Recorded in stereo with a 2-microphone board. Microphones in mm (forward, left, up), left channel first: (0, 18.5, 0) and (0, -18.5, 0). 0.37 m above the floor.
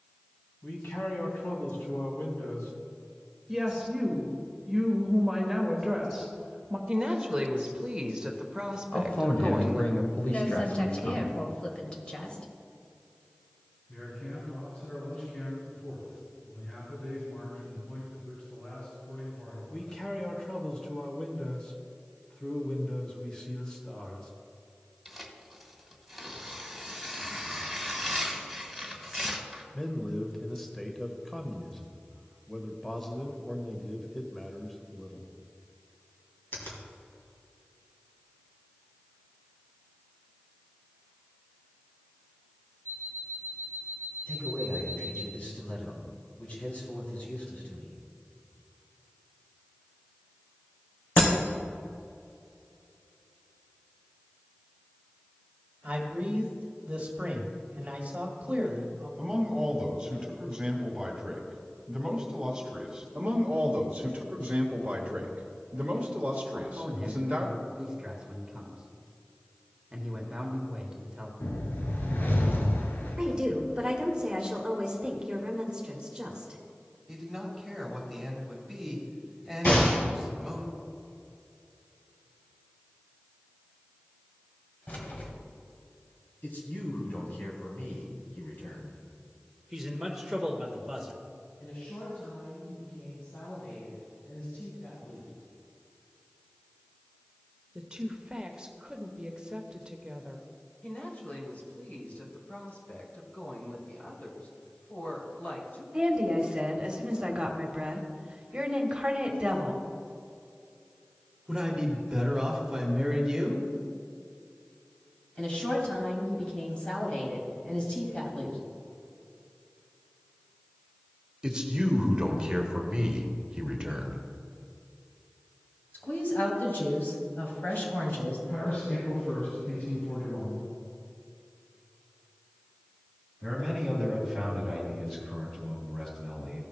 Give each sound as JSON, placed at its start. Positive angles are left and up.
{"t": 0.6, "sound": "a man speaking", "side_deg": 65, "distance_m": 2.5}
{"t": 3.5, "sound": "a woman speaking", "side_deg": -10, "distance_m": 1.2}
{"t": 6.9, "sound": "a woman speaking", "side_deg": -20, "distance_m": 0.9}
{"t": 8.9, "sound": "a man speaking", "side_deg": 40, "distance_m": 1.2}
{"t": 10.3, "sound": "a woman speaking", "side_deg": 25, "distance_m": 1.6}
{"t": 13.9, "sound": "a man speaking", "side_deg": 45, "distance_m": 3.0}
{"t": 19.7, "sound": "a man speaking", "side_deg": 20, "distance_m": 1.4}
{"t": 25.1, "sound": "tearing paper", "side_deg": 0, "distance_m": 1.4}
{"t": 29.7, "sound": "a man speaking", "side_deg": 5, "distance_m": 1.0}
{"t": 36.5, "sound": "a finger snap", "side_deg": 70, "distance_m": 2.0}
{"t": 42.9, "sound": "an alarm clock", "side_deg": 70, "distance_m": 3.5}
{"t": 44.3, "sound": "a man speaking", "side_deg": 40, "distance_m": 3.0}
{"t": 51.2, "sound": "breaking glass", "side_deg": 65, "distance_m": 2.5}
{"t": 55.8, "sound": "a man speaking", "side_deg": -40, "distance_m": 1.6}
{"t": 59.2, "sound": "a man speaking", "side_deg": -20, "distance_m": 2.5}
{"t": 63.1, "sound": "a man speaking", "side_deg": -25, "distance_m": 1.0}
{"t": 66.5, "sound": "a man speaking", "side_deg": -20, "distance_m": 1.3}
{"t": 71.4, "sound": "a whoosh", "side_deg": 65, "distance_m": 0.9}
{"t": 73.2, "sound": "a woman speaking", "side_deg": -20, "distance_m": 1.5}
{"t": 77.1, "sound": "a man speaking", "side_deg": -5, "distance_m": 2.0}
{"t": 79.7, "sound": "a gunshot", "side_deg": 45, "distance_m": 2.5}
{"t": 84.9, "sound": "keys jangling", "side_deg": 45, "distance_m": 1.6}
{"t": 86.4, "sound": "a man speaking", "side_deg": 55, "distance_m": 2.5}
{"t": 89.7, "sound": "a man speaking", "side_deg": -10, "distance_m": 0.8}
{"t": 91.6, "sound": "a woman speaking", "side_deg": 70, "distance_m": 3.0}
{"t": 97.8, "sound": "a woman speaking", "side_deg": -25, "distance_m": 0.9}
{"t": 100.8, "sound": "a woman speaking", "side_deg": 45, "distance_m": 1.9}
{"t": 105.9, "sound": "a woman speaking", "side_deg": -25, "distance_m": 1.4}
{"t": 111.5, "sound": "a man speaking", "side_deg": -20, "distance_m": 1.5}
{"t": 115.4, "sound": "a woman speaking", "side_deg": 30, "distance_m": 2.5}
{"t": 121.4, "sound": "a man speaking", "side_deg": -25, "distance_m": 1.2}
{"t": 125.9, "sound": "a woman speaking", "side_deg": 60, "distance_m": 2.5}
{"t": 128.5, "sound": "a man speaking", "side_deg": 65, "distance_m": 3.0}
{"t": 133.4, "sound": "a man speaking", "side_deg": 15, "distance_m": 3.0}